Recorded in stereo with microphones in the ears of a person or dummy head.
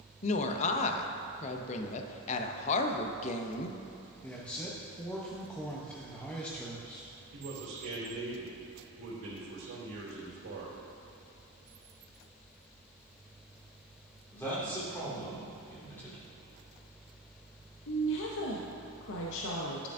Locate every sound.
0.2 s a woman speaking: 35° left (ahead or behind), 0.6 m
4.2 s a man speaking: 5° left (ahead or behind), 0.7 m
7.3 s a man speaking: 75° right (ahead or behind), 2.5 m
14.3 s a man speaking: 10° left (ahead or behind), 2 m
17.9 s a woman speaking: 70° left (ahead or behind), 0.7 m